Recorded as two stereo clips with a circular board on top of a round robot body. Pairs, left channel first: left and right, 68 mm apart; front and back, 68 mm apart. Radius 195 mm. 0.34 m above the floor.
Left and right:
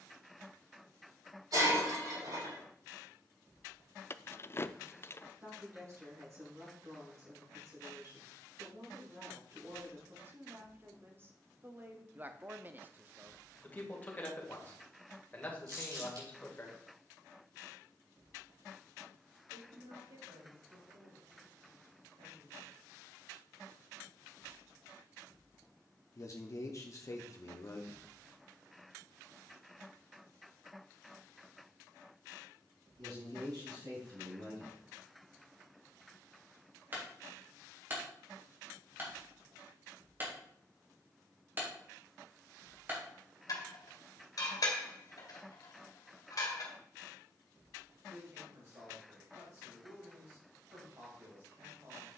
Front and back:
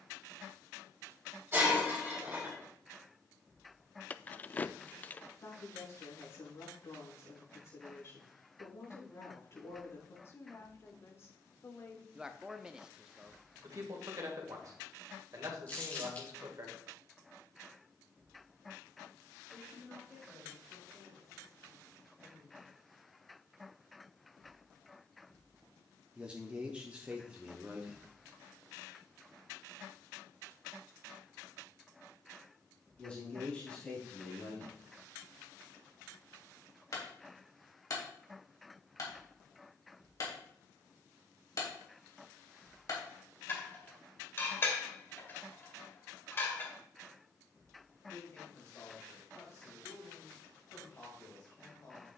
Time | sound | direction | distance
1.5 | breaking glass | 120° right | 4.5 m
4.1 | keys jangling | 55° left | 0.6 m
5.4 | a woman speaking | 50° right | 5 m
10.2 | a woman speaking | 45° right | 1.7 m
12.1 | a man speaking | 110° right | 0.8 m
13.6 | a man speaking | 155° left | 2.5 m
15.7 | crumpling | 65° right | 4.5 m
19.5 | a woman speaking | 80° right | 3.5 m
26.1 | a man speaking | 110° left | 1.2 m
33.0 | a man speaking | 75° right | 3.5 m
36.9 | a clunk | 30° right | 3 m
43.5 | dishes clattering | 55° left | 2 m
48.1 | a man speaking | 50° right | 3 m